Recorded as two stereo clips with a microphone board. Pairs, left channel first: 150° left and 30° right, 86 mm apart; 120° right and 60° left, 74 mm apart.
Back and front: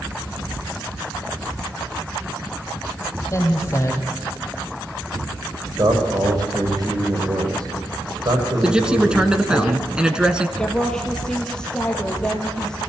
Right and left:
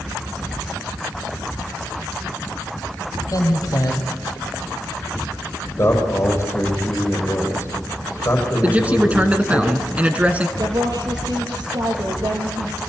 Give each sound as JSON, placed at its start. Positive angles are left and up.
{"t": 3.3, "sound": "a woman speaking", "azimuth_deg": -155, "distance_m": 4.0}
{"t": 5.8, "sound": "a man speaking", "azimuth_deg": -70, "distance_m": 6.5}
{"t": 8.6, "sound": "a man speaking", "azimuth_deg": 35, "distance_m": 1.2}
{"t": 10.6, "sound": "a woman speaking", "azimuth_deg": 70, "distance_m": 3.5}